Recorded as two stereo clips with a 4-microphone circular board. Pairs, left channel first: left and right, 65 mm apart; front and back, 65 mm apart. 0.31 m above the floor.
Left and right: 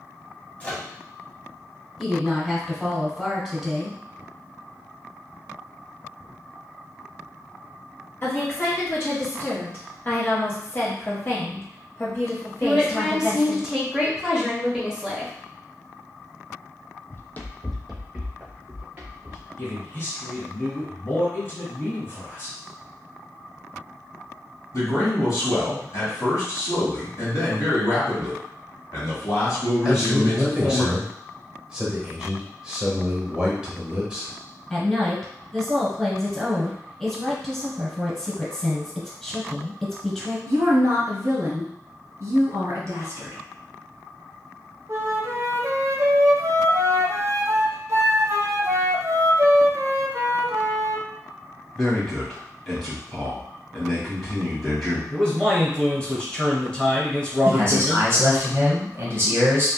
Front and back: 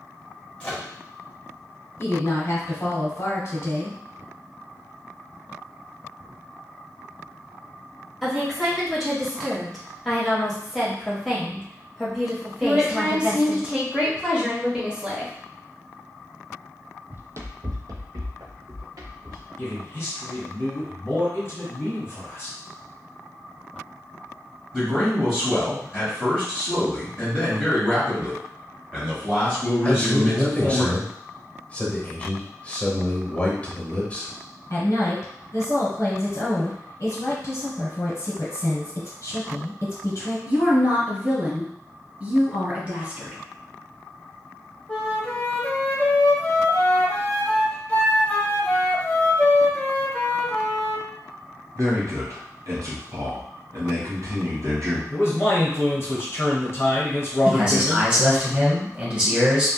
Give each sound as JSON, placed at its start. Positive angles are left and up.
{"t": 0.6, "sound": "a microwave", "azimuth_deg": 55, "distance_m": 1.2}
{"t": 2.0, "sound": "a woman speaking", "azimuth_deg": 0, "distance_m": 1.3}
{"t": 8.2, "sound": "a woman speaking", "azimuth_deg": 95, "distance_m": 1.3}
{"t": 12.6, "sound": "a woman speaking", "azimuth_deg": -140, "distance_m": 1.0}
{"t": 17.1, "sound": "running footsteps", "azimuth_deg": 125, "distance_m": 0.5}
{"t": 19.6, "sound": "a man speaking", "azimuth_deg": 45, "distance_m": 1.5}
{"t": 24.7, "sound": "a man speaking", "azimuth_deg": 100, "distance_m": 1.4}
{"t": 29.9, "sound": "a man speaking", "azimuth_deg": -35, "distance_m": 1.0}
{"t": 34.7, "sound": "a woman speaking", "azimuth_deg": 10, "distance_m": 1.6}
{"t": 40.5, "sound": "a woman speaking", "azimuth_deg": -120, "distance_m": 1.6}
{"t": 44.9, "sound": "a flute", "azimuth_deg": -65, "distance_m": 0.6}
{"t": 51.8, "sound": "a man speaking", "azimuth_deg": 180, "distance_m": 1.5}
{"t": 55.1, "sound": "a man speaking", "azimuth_deg": 20, "distance_m": 1.3}
{"t": 57.5, "sound": "a man speaking", "azimuth_deg": -115, "distance_m": 1.6}